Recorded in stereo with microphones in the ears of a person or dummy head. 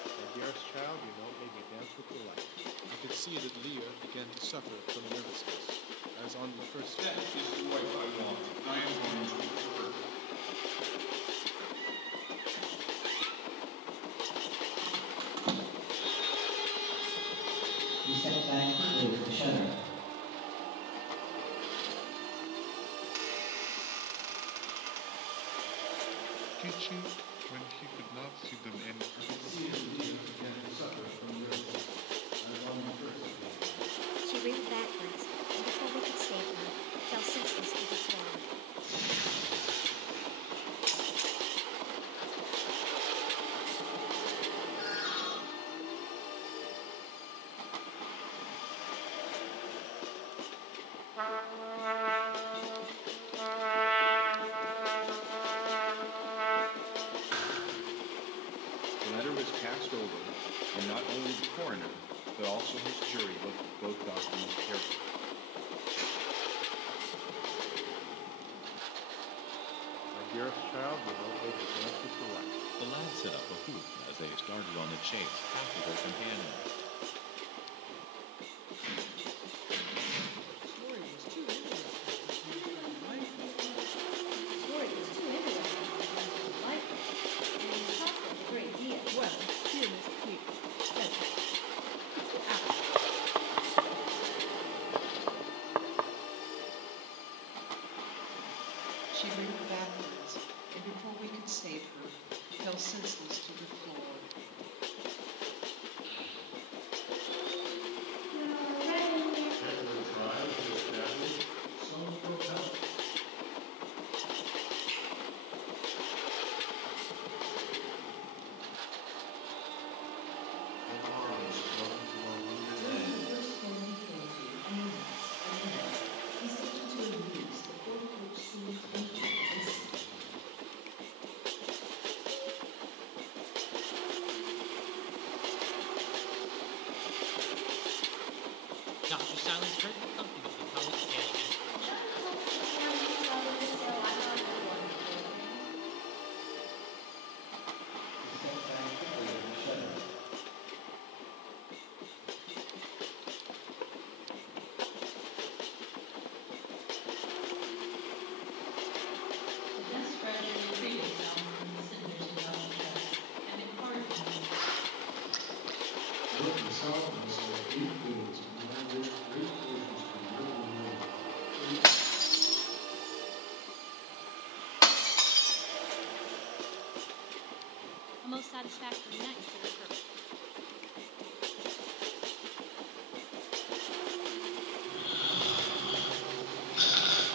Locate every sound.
0.2 s a man speaking: 30° left (ahead or behind), 0.5 m
2.9 s a man speaking: 25° right (ahead or behind), 0.5 m
7.0 s a man speaking: 65° left (ahead or behind), 3.5 m
11.6 s a squeak: 25° right (ahead or behind), 1.0 m
15.9 s a violin: 55° left (ahead or behind), 6 m
18.0 s a man speaking: 30° left (ahead or behind), 8.5 m
23.0 s a squeak: 15° right (ahead or behind), 1.4 m
26.6 s a man speaking: 5° left (ahead or behind), 0.5 m
29.1 s a man speaking: 75° left (ahead or behind), 3.5 m
34.2 s a woman speaking: 45° right (ahead or behind), 0.6 m
38.8 s crumpling: 60° left (ahead or behind), 5 m
40.9 s a camera shutter: 10° left (ahead or behind), 1.6 m
44.7 s a ringtone: 75° left (ahead or behind), 5.5 m
51.2 s a trumpet: centre (ahead or behind), 1.9 m
57.3 s a thud: 10° right (ahead or behind), 3 m
59.0 s a man speaking: 5° left (ahead or behind), 1.0 m
66.0 s a clap: 55° left (ahead or behind), 10 m
70.1 s a man speaking: 5° left (ahead or behind), 0.5 m
72.8 s a man speaking: 35° left (ahead or behind), 0.6 m
78.8 s a cupboard door: 40° left (ahead or behind), 4.5 m
80.6 s a woman speaking: 55° right (ahead or behind), 0.8 m
82.4 s a woman speaking: 10° left (ahead or behind), 5 m
84.5 s a woman speaking: 30° left (ahead or behind), 2.5 m
89.1 s a woman speaking: 55° right (ahead or behind), 0.7 m
92.7 s knocking: 10° right (ahead or behind), 0.8 m
99.1 s a woman speaking: 55° right (ahead or behind), 1.4 m
106.0 s a child speaking: 75° left (ahead or behind), 7.5 m
109.6 s a man speaking: 70° left (ahead or behind), 7.5 m
114.9 s a finger snap: 35° left (ahead or behind), 6 m
120.9 s a man speaking: 65° left (ahead or behind), 4 m
122.8 s a woman speaking: 55° left (ahead or behind), 5 m
128.8 s a cat meowing: 30° left (ahead or behind), 1.1 m
132.3 s a cowbell: 45° left (ahead or behind), 7.5 m
139.1 s a man speaking: centre (ahead or behind), 1.0 m
141.7 s a woman speaking: 25° left (ahead or behind), 3 m
148.2 s a man speaking: 60° left (ahead or behind), 3.5 m
153.5 s knocking: 55° left (ahead or behind), 1.0 m
159.8 s a woman speaking: 40° left (ahead or behind), 7 m
164.5 s a zipper: 65° left (ahead or behind), 8.5 m
166.3 s a man speaking: 80° left, 8 m
171.8 s breaking glass: 20° left (ahead or behind), 1.4 m
178.2 s a woman speaking: centre (ahead or behind), 0.6 m
184.9 s snoring: 70° left (ahead or behind), 2 m